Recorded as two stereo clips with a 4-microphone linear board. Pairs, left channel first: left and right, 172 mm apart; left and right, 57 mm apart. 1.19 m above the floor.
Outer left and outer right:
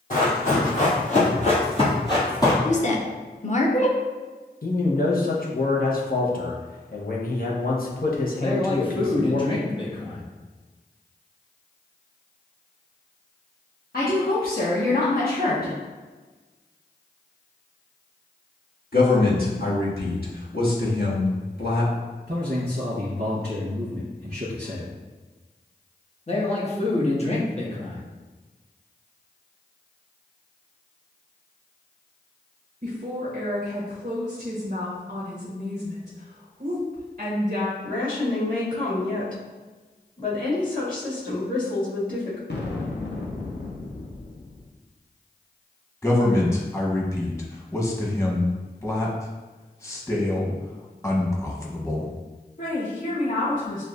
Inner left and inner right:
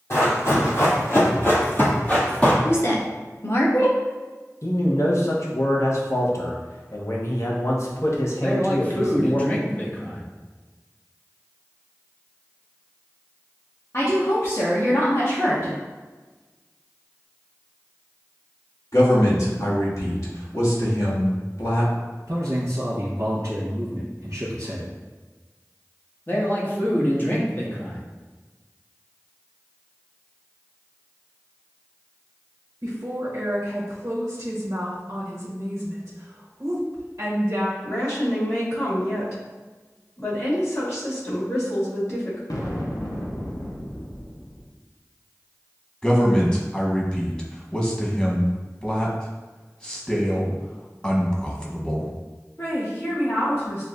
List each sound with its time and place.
0.1 s running footsteps: 50° left (ahead or behind), 1.9 m; by 2.5 s 20° left (ahead or behind), 1.6 m
2.6 s a woman speaking: 45° left (ahead or behind), 0.7 m
4.6 s a man speaking: 55° left (ahead or behind), 0.9 m
8.4 s a man speaking: 30° left (ahead or behind), 1.1 m
13.9 s a woman speaking: 60° left (ahead or behind), 1.1 m
18.9 s a man speaking: 60° left (ahead or behind), 1.2 m
22.3 s a man speaking: 65° right (ahead or behind), 1.0 m
26.3 s a man speaking: 40° left (ahead or behind), 1.0 m
32.8 s a woman speaking: 50° right (ahead or behind), 0.9 m
37.8 s a woman speaking: 50° left (ahead or behind), 2.0 m
42.5 s an explosion: 85° left, 0.7 m
46.0 s a man speaking: 15° left (ahead or behind), 0.9 m
52.6 s a woman speaking: 50° left (ahead or behind), 0.9 m